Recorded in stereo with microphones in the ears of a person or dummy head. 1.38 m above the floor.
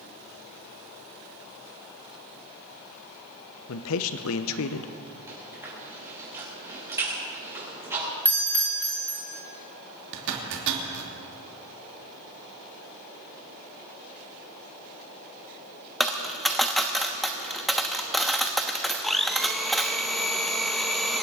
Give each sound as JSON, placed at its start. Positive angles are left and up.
{"t": 3.7, "sound": "a man speaking", "side_deg": 80, "distance_m": 0.8}
{"t": 5.3, "sound": "chewing", "side_deg": -15, "distance_m": 7.0}
{"t": 8.2, "sound": "a doorbell", "side_deg": 10, "distance_m": 3.0}
{"t": 10.1, "sound": "a zipper", "side_deg": -65, "distance_m": 2.5}
{"t": 16.0, "sound": "a dropped coin", "side_deg": 0, "distance_m": 0.9}
{"t": 19.0, "sound": "a blender", "side_deg": 0, "distance_m": 0.8}